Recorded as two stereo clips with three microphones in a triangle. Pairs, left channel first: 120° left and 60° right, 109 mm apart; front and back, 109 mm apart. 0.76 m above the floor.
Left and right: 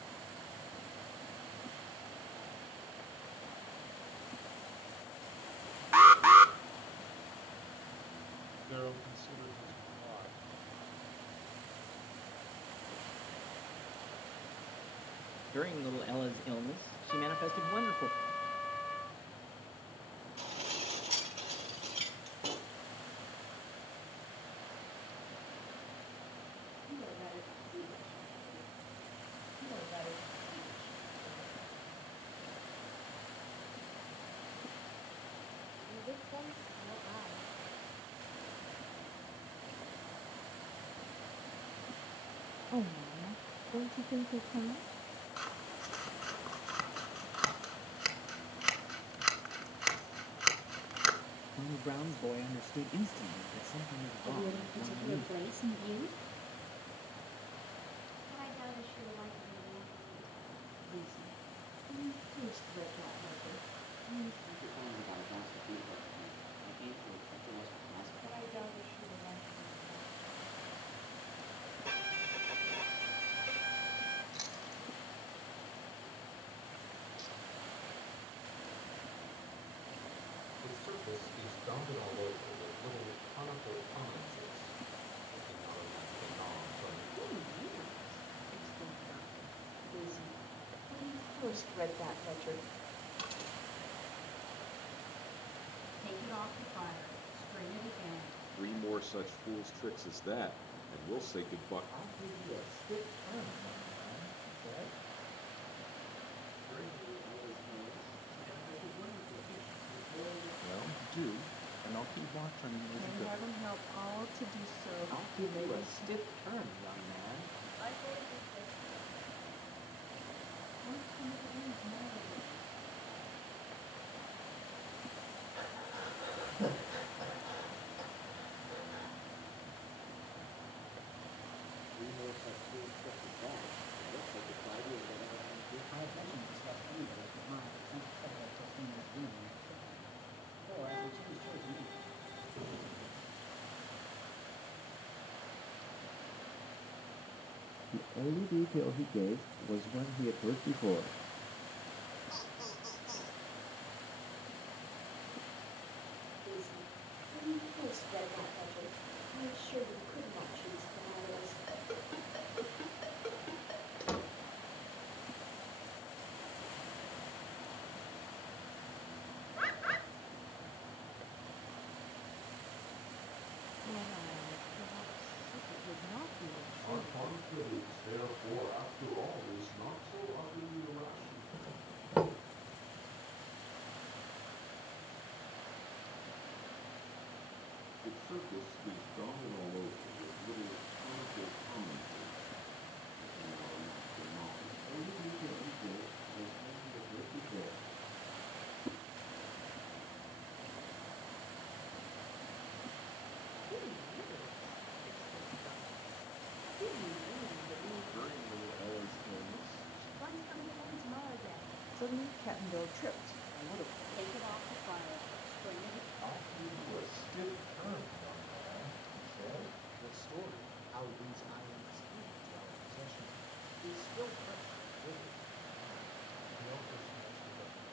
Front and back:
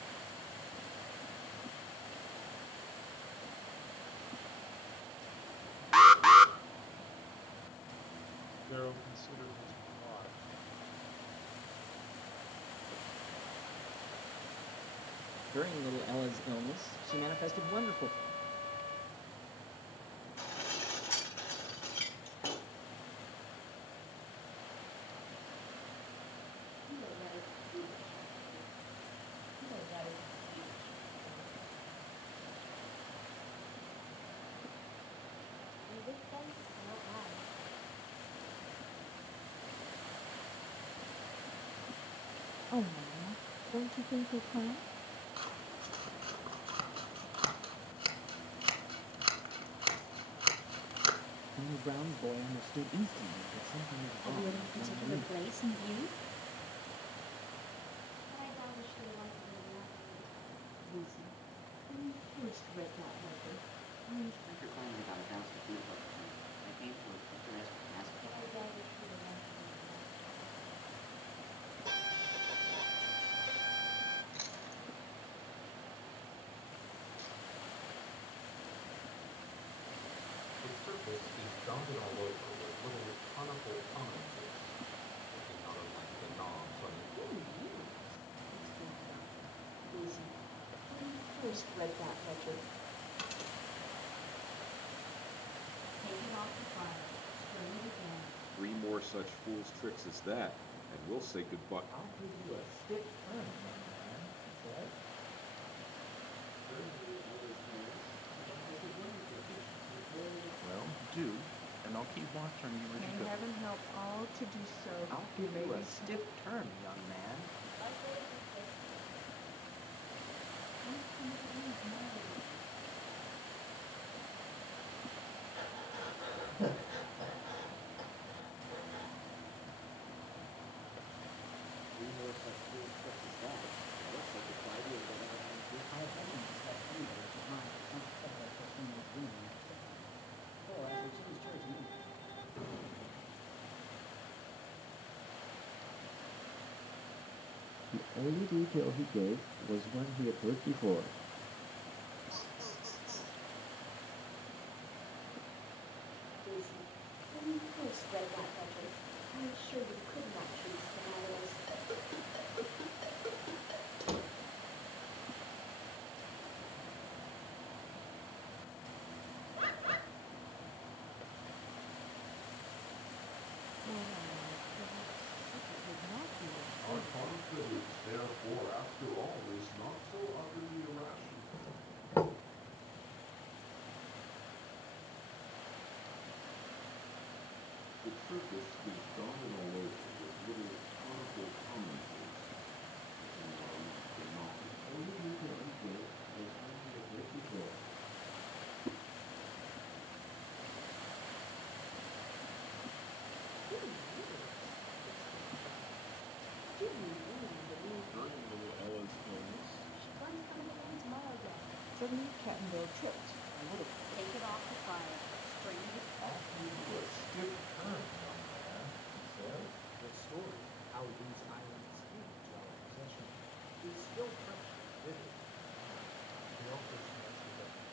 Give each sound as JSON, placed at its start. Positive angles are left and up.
{"t": 5.9, "sound": "an alarm", "azimuth_deg": -100, "distance_m": 1.0}
{"t": 8.7, "sound": "a man speaking", "azimuth_deg": -45, "distance_m": 1.6}
{"t": 15.5, "sound": "a man speaking", "azimuth_deg": -175, "distance_m": 0.6}
{"t": 17.1, "sound": "a trumpet", "azimuth_deg": -155, "distance_m": 0.8}
{"t": 20.4, "sound": "dishes clattering", "azimuth_deg": -70, "distance_m": 4.0}
{"t": 26.9, "sound": "a woman speaking", "azimuth_deg": -125, "distance_m": 6.5}
{"t": 29.6, "sound": "a woman speaking", "azimuth_deg": -155, "distance_m": 4.5}
{"t": 35.9, "sound": "a woman speaking", "azimuth_deg": -120, "distance_m": 3.5}
{"t": 42.7, "sound": "a woman speaking", "azimuth_deg": -90, "distance_m": 0.8}
{"t": 45.4, "sound": "scissors", "azimuth_deg": -145, "distance_m": 2.5}
{"t": 51.6, "sound": "a man speaking", "azimuth_deg": 170, "distance_m": 0.6}
{"t": 54.2, "sound": "a woman speaking", "azimuth_deg": -85, "distance_m": 2.5}
{"t": 58.3, "sound": "a woman speaking", "azimuth_deg": -135, "distance_m": 7.5}
{"t": 60.8, "sound": "a woman speaking", "azimuth_deg": -110, "distance_m": 7.5}
{"t": 64.5, "sound": "a man speaking", "azimuth_deg": -90, "distance_m": 6.0}
{"t": 68.2, "sound": "a woman speaking", "azimuth_deg": -145, "distance_m": 5.0}
{"t": 71.8, "sound": "a violin", "azimuth_deg": -130, "distance_m": 1.1}
{"t": 74.3, "sound": "chewing", "azimuth_deg": -115, "distance_m": 2.5}
{"t": 80.6, "sound": "a man speaking", "azimuth_deg": -75, "distance_m": 4.5}
{"t": 87.2, "sound": "a woman speaking", "azimuth_deg": -160, "distance_m": 1.6}
{"t": 89.9, "sound": "a woman speaking", "azimuth_deg": -135, "distance_m": 3.5}
{"t": 93.2, "sound": "a dropped coin", "azimuth_deg": -95, "distance_m": 4.5}
{"t": 96.0, "sound": "a woman speaking", "azimuth_deg": -145, "distance_m": 6.5}
{"t": 98.6, "sound": "a man speaking", "azimuth_deg": 125, "distance_m": 0.9}
{"t": 101.9, "sound": "a man speaking", "azimuth_deg": -115, "distance_m": 4.0}
{"t": 106.7, "sound": "a man speaking", "azimuth_deg": -140, "distance_m": 8.5}
{"t": 110.6, "sound": "a man speaking", "azimuth_deg": 110, "distance_m": 0.6}
{"t": 113.0, "sound": "a woman speaking", "azimuth_deg": -90, "distance_m": 1.0}
{"t": 115.1, "sound": "a man speaking", "azimuth_deg": -100, "distance_m": 2.0}
{"t": 117.8, "sound": "a woman speaking", "azimuth_deg": -145, "distance_m": 4.5}
{"t": 120.8, "sound": "a woman speaking", "azimuth_deg": -110, "distance_m": 7.0}
{"t": 125.5, "sound": "breathing", "azimuth_deg": -120, "distance_m": 8.0}
{"t": 132.0, "sound": "a man speaking", "azimuth_deg": -90, "distance_m": 2.0}
{"t": 135.9, "sound": "a man speaking", "azimuth_deg": -50, "distance_m": 1.9}
{"t": 140.9, "sound": "a violin", "azimuth_deg": -120, "distance_m": 4.5}
{"t": 142.6, "sound": "an explosion", "azimuth_deg": -75, "distance_m": 1.6}
{"t": 147.9, "sound": "a man speaking", "azimuth_deg": 160, "distance_m": 0.6}
{"t": 152.3, "sound": "laughter", "azimuth_deg": -170, "distance_m": 1.7}
{"t": 156.4, "sound": "a woman speaking", "azimuth_deg": -80, "distance_m": 4.5}
{"t": 161.7, "sound": "a ringtone", "azimuth_deg": -130, "distance_m": 5.0}
{"t": 164.0, "sound": "a door slam", "azimuth_deg": -165, "distance_m": 2.0}
{"t": 169.6, "sound": "a bird", "azimuth_deg": -160, "distance_m": 2.5}
{"t": 173.8, "sound": "a woman speaking", "azimuth_deg": -160, "distance_m": 1.0}
{"t": 176.8, "sound": "a man speaking", "azimuth_deg": -80, "distance_m": 4.5}
{"t": 181.5, "sound": "a doorbell", "azimuth_deg": 0, "distance_m": 1.0}
{"t": 188.0, "sound": "a man speaking", "azimuth_deg": -115, "distance_m": 6.0}
{"t": 194.6, "sound": "a man speaking", "azimuth_deg": -110, "distance_m": 10.0}
{"t": 198.8, "sound": "a whoosh", "azimuth_deg": -130, "distance_m": 0.6}
{"t": 203.7, "sound": "a woman speaking", "azimuth_deg": -135, "distance_m": 3.0}
{"t": 208.1, "sound": "a man speaking", "azimuth_deg": 180, "distance_m": 1.6}
{"t": 210.2, "sound": "a woman speaking", "azimuth_deg": -130, "distance_m": 3.5}
{"t": 212.0, "sound": "a woman speaking", "azimuth_deg": 175, "distance_m": 1.4}
{"t": 214.1, "sound": "a woman speaking", "azimuth_deg": -85, "distance_m": 2.0}
{"t": 216.2, "sound": "a man speaking", "azimuth_deg": -100, "distance_m": 4.5}
{"t": 220.0, "sound": "a man speaking", "azimuth_deg": -105, "distance_m": 2.5}
{"t": 226.6, "sound": "a man speaking", "azimuth_deg": -55, "distance_m": 2.5}